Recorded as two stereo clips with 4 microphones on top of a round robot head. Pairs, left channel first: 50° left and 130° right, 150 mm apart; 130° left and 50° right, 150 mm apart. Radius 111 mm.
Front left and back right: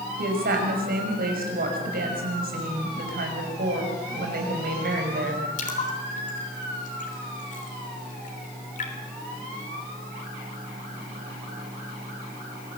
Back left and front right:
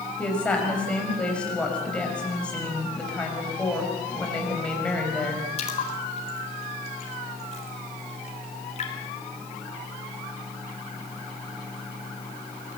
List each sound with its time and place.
0.2 s a woman speaking: 145° right, 5.5 m
5.6 s a splash: 85° left, 3.5 m